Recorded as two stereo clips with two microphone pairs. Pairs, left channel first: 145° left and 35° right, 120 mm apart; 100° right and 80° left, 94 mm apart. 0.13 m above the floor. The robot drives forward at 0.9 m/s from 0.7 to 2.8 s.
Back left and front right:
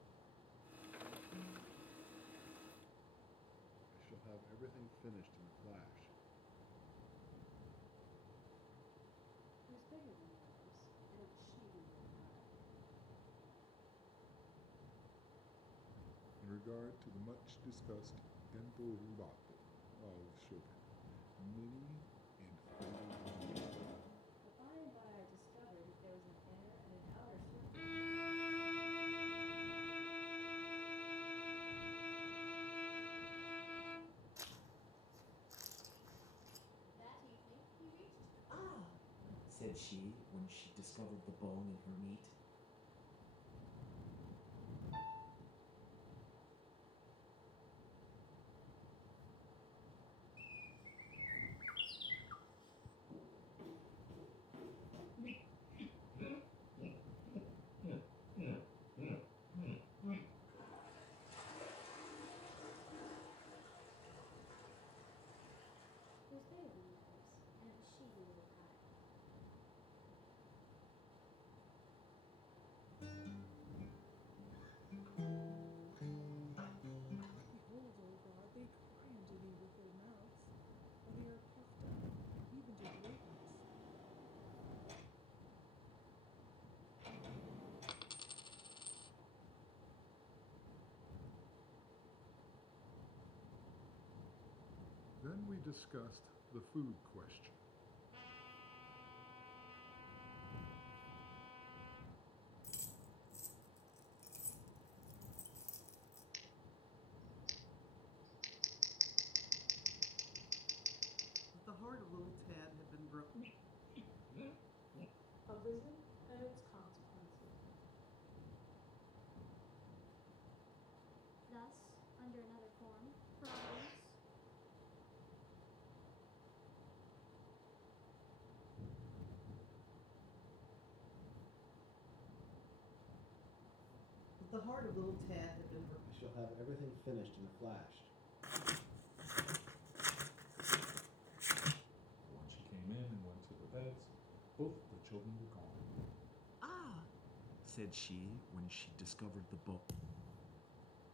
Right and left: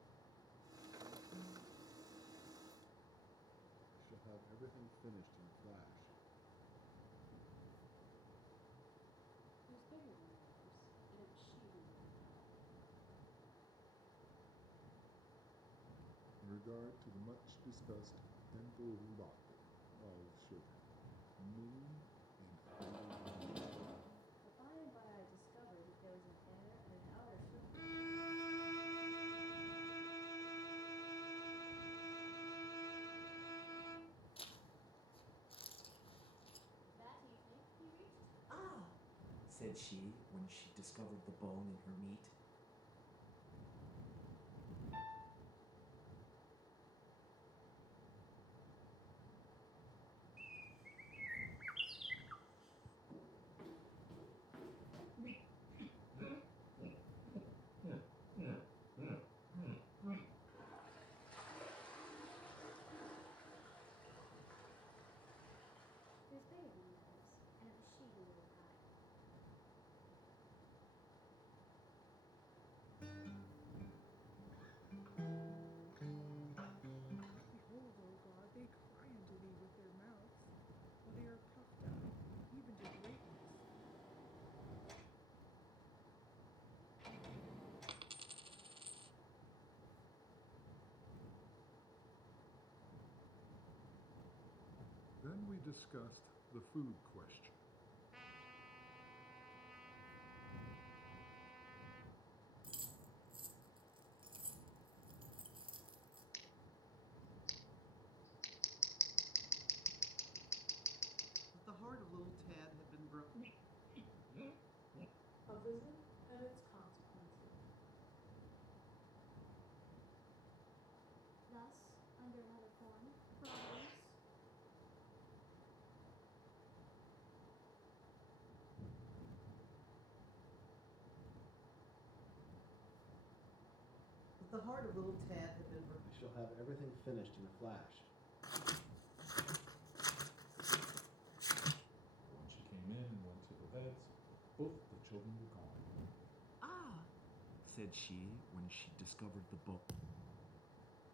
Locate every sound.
1.3 s a snare drum: 135° left, 7.5 m
3.9 s a man speaking: 45° left, 2 m
9.7 s a woman speaking: 100° right, 4.5 m
16.4 s a man speaking: 55° left, 1.6 m
22.7 s knocking: 155° left, 3.5 m
24.4 s a woman speaking: 40° right, 7.5 m
27.7 s a violin: 140° right, 1.1 m
34.4 s a zipper: 100° right, 1.8 m
36.9 s a woman speaking: 145° left, 6 m
38.5 s a man speaking: 170° left, 8 m
44.9 s a piano: 15° left, 3 m
50.4 s a bird: 160° left, 1.0 m
53.1 s footsteps: 20° right, 8.5 m; by 55.1 s 10° right, 6 m
55.2 s a squeak: 140° left, 6 m
60.5 s a toilet flushing: straight behind, 4 m
66.3 s a woman speaking: 170° right, 7 m
73.0 s a guitar: 175° right, 3.5 m
77.5 s a woman speaking: 30° right, 1.8 m
82.8 s a sliding door: 15° right, 6.5 m
87.9 s a dropped coin: 95° left, 0.6 m
95.2 s a man speaking: 90° right, 1.2 m
98.1 s a trumpet: 5° right, 3 m
102.6 s keys jangling: 80° left, 1.8 m
106.3 s scissors: 40° right, 1.8 m
111.5 s a man speaking: 145° left, 1.6 m
113.3 s a squeak: 155° left, 2 m
115.5 s a woman speaking: 160° right, 6.5 m
121.5 s a woman speaking: 65° left, 1.5 m
123.4 s a gunshot: 90° right, 4 m
128.7 s an explosion: 75° right, 3.5 m
134.4 s a man speaking: 140° left, 8.5 m
136.0 s a man speaking: 20° right, 5.5 m
138.4 s scissors: 95° right, 0.8 m
142.3 s a man speaking: 25° left, 4 m
146.6 s a man speaking: 145° right, 1.2 m
149.9 s a thud: straight ahead, 0.7 m